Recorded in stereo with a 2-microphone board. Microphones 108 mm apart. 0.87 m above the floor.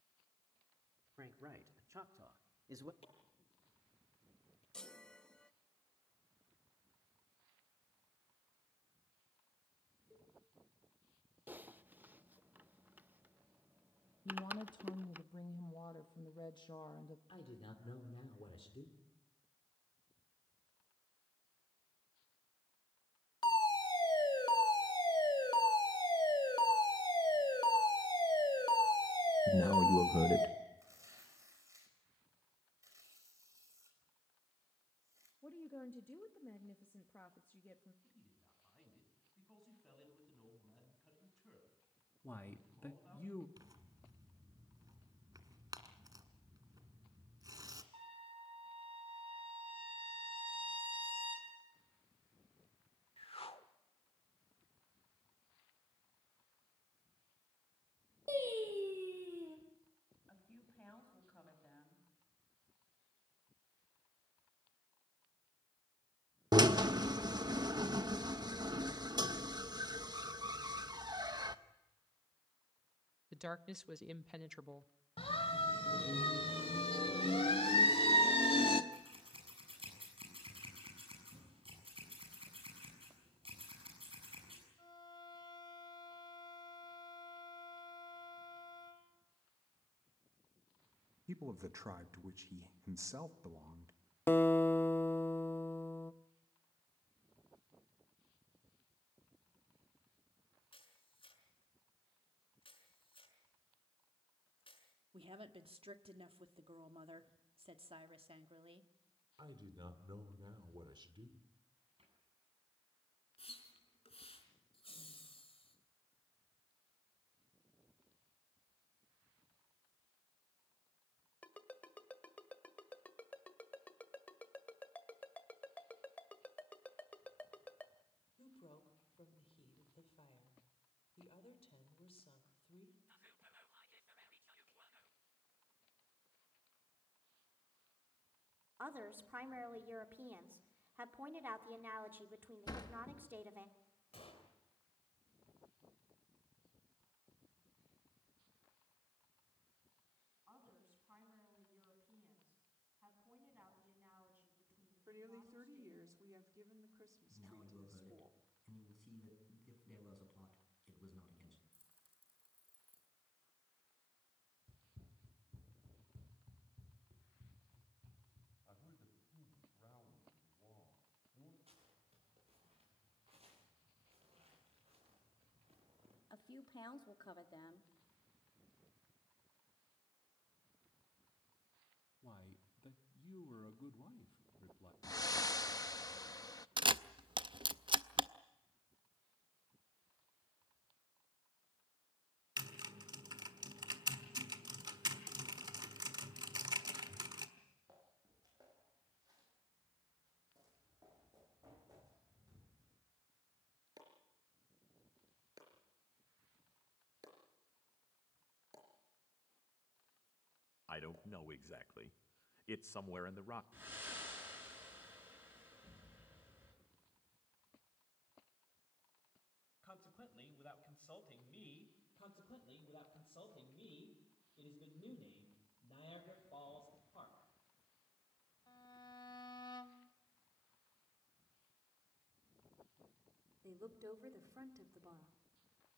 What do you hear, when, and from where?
1.2 s a man speaking: 30° right (ahead or behind), 2 m; by 2.9 s 35° right (ahead or behind), 1.1 m
3.0 s chopping: 80° left, 6.5 m
4.7 s a chime: 10° left (ahead or behind), 0.7 m
10.1 s a cowbell: centre (ahead or behind), 7.5 m
11.5 s typing on a keyboard: 20° right (ahead or behind), 0.5 m
14.2 s a woman speaking: 50° left (ahead or behind), 1.1 m
17.3 s a man speaking: 75° left (ahead or behind), 2.5 m
23.4 s a fire alarm: 45° left (ahead or behind), 3 m
29.5 s a man speaking: 20° left (ahead or behind), 0.9 m
30.8 s tearing paper: 30° right (ahead or behind), 5 m
35.4 s a woman speaking: 20° left (ahead or behind), 1.0 m
38.0 s a man speaking: centre (ahead or behind), 7.5 m
42.2 s a man speaking: 20° left (ahead or behind), 1.3 m
43.6 s tearing paper: 40° right (ahead or behind), 1.7 m
47.9 s a trumpet: 85° right, 5.5 m
53.2 s a whoosh: 75° left (ahead or behind), 1.0 m
58.3 s singing: 30° right (ahead or behind), 4.5 m
60.3 s a woman speaking: 15° left (ahead or behind), 6.5 m
66.5 s a drill: 45° right (ahead or behind), 1.0 m
73.3 s a woman speaking: 5° right (ahead or behind), 0.6 m
75.2 s a siren: 80° left, 4 m; by 78.8 s 60° left (ahead or behind), 1.4 m
78.9 s scissors: 65° right (ahead or behind), 8 m
84.8 s a violin: 50° left (ahead or behind), 3 m
91.3 s a man speaking: 30° right (ahead or behind), 1.2 m
94.3 s a guitar: 20° left (ahead or behind), 0.7 m
100.7 s a camera shutter: 60° left (ahead or behind), 6 m
105.1 s a woman speaking: 70° right (ahead or behind), 1.5 m
109.4 s a man speaking: 50° right (ahead or behind), 2 m
112.0 s a cupboard door: 80° right, 8.5 m
113.4 s a splash: 80° left, 3.5 m
114.7 s laughter: 70° left (ahead or behind), 4.5 m
121.4 s a ringtone: 15° left (ahead or behind), 1.7 m
128.4 s a woman speaking: 75° left (ahead or behind), 4 m
133.1 s whispering: 20° right (ahead or behind), 1.2 m
138.8 s a woman speaking: 20° right (ahead or behind), 1.9 m
142.7 s a sliding door: 40° left (ahead or behind), 1.7 m
144.1 s a gunshot: 80° left, 4 m
150.5 s a woman speaking: 20° right (ahead or behind), 8.5 m
155.1 s a woman speaking: 35° right (ahead or behind), 2 m
157.3 s a man speaking: 5° left (ahead or behind), 7 m
161.7 s keys jangling: 65° right (ahead or behind), 5 m
164.7 s running footsteps: 65° right (ahead or behind), 2 m
168.7 s a man speaking: 35° left (ahead or behind), 6 m
171.7 s footsteps: 85° right, 9.5 m
176.3 s a woman speaking: 50° left (ahead or behind), 1.7 m
182.2 s a man speaking: 55° left (ahead or behind), 1.1 m
185.0 s breathing: 40° left (ahead or behind), 0.6 m
186.8 s a camera shutter: 55° right (ahead or behind), 0.5 m
192.6 s typing on a keyboard: 45° right (ahead or behind), 1.4 m
197.6 s footsteps: 40° right (ahead or behind), 10 m; by 202.9 s 35° right (ahead or behind), 18 m
204.0 s chopping: 40° right (ahead or behind), 5 m
210.9 s a man speaking: 25° left (ahead or behind), 0.7 m
213.7 s breathing: 20° right (ahead or behind), 9.5 m
219.8 s a man speaking: 15° left (ahead or behind), 3.5 m
222.2 s a man speaking: 75° left (ahead or behind), 5 m
228.7 s a violin: 55° left (ahead or behind), 1.5 m
233.6 s a woman speaking: 35° right (ahead or behind), 2.5 m